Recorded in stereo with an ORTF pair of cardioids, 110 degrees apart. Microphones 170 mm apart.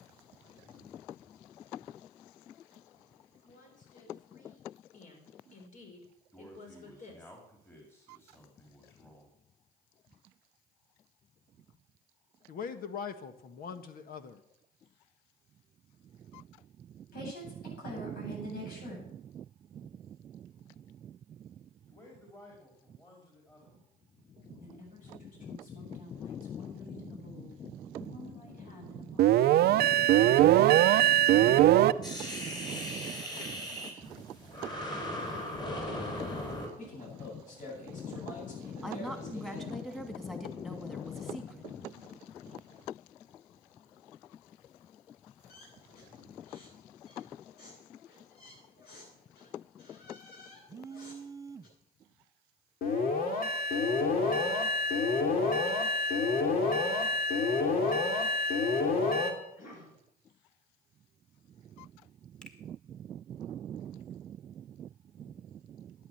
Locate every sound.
3.4 s a woman speaking: 50° left, 6.5 m
4.9 s a woman speaking: 50° left, 5.5 m
6.3 s a man speaking: 15° left, 3.5 m
12.5 s a man speaking: 60° left, 1.5 m
17.1 s a woman speaking: 65° left, 10 m
21.9 s a man speaking: 20° left, 4.5 m
24.6 s a woman speaking: 50° left, 8 m
29.2 s an alarm: 70° right, 0.6 m
32.0 s a hiss: 25° left, 6.5 m
34.0 s breathing: 25° left, 6 m
36.8 s a man speaking: 50° left, 8.5 m
38.8 s a woman speaking: straight ahead, 2.5 m
45.5 s a squeak: 70° left, 10 m
50.7 s a phone buzzing: 20° right, 0.6 m
52.8 s an alarm: 60° left, 3 m
59.4 s a cough: 50° left, 9.5 m
62.4 s a finger snap: 5° left, 1.8 m